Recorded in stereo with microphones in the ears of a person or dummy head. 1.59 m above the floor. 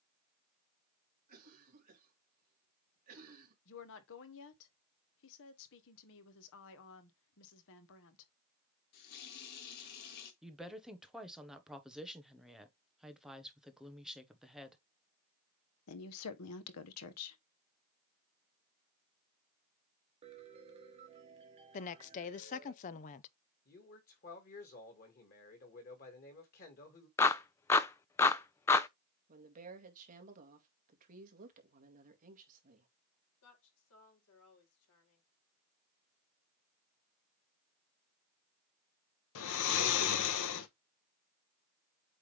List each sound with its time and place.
1.3 s a cough: 50° right (ahead or behind), 3 m
3.6 s a woman speaking: 70° left (ahead or behind), 1.3 m
8.9 s a running tap: 50° left (ahead or behind), 1.7 m
10.4 s a woman speaking: 5° right (ahead or behind), 1.3 m
15.9 s a woman speaking: 85° left, 1.2 m
20.2 s a piano: 35° right (ahead or behind), 1.3 m
21.7 s a woman speaking: 45° left (ahead or behind), 0.6 m
23.6 s a man speaking: 45° left (ahead or behind), 2 m
27.2 s a clap: 10° left (ahead or behind), 0.5 m
29.3 s a woman speaking: 45° right (ahead or behind), 1.9 m
33.4 s a woman speaking: 85° left, 3.5 m
39.4 s snoring: 70° left (ahead or behind), 1.0 m